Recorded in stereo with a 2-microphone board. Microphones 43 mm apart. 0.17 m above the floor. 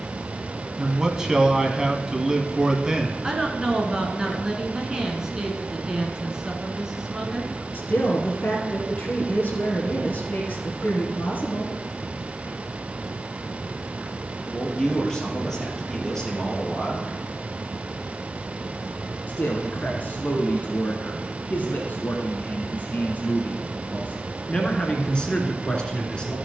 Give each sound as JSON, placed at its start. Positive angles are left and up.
{"t": 0.8, "sound": "a man speaking", "side_deg": -15, "distance_m": 1.0}
{"t": 3.2, "sound": "a woman speaking", "side_deg": -15, "distance_m": 2.0}
{"t": 7.7, "sound": "a woman speaking", "side_deg": 50, "distance_m": 2.0}
{"t": 14.4, "sound": "a man speaking", "side_deg": 15, "distance_m": 3.5}
{"t": 19.3, "sound": "a man speaking", "side_deg": 40, "distance_m": 1.4}
{"t": 24.5, "sound": "a man speaking", "side_deg": 20, "distance_m": 2.0}